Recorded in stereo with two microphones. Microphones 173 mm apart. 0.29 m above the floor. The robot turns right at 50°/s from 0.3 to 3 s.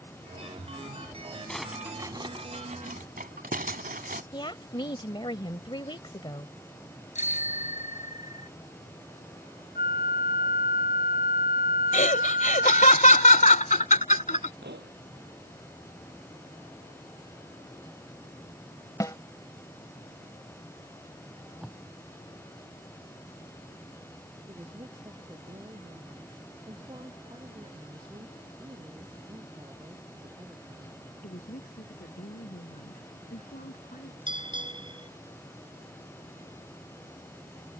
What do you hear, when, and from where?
1.5 s a drawer: 5° left (ahead or behind); by 4.2 s 60° right (ahead or behind)
4.3 s a woman speaking: 30° left (ahead or behind)
7.2 s a bicycle bell: 45° left (ahead or behind)
9.8 s a flute: 65° left (ahead or behind)
11.9 s laughter: 50° left (ahead or behind)
14.6 s a pop: 85° right
19.0 s a snare drum: 20° left (ahead or behind)
21.2 s tape being pulled: 5° right (ahead or behind)
24.5 s a woman speaking: 25° right (ahead or behind)
31.2 s a woman speaking: 55° left (ahead or behind)
34.3 s a bell: 30° right (ahead or behind)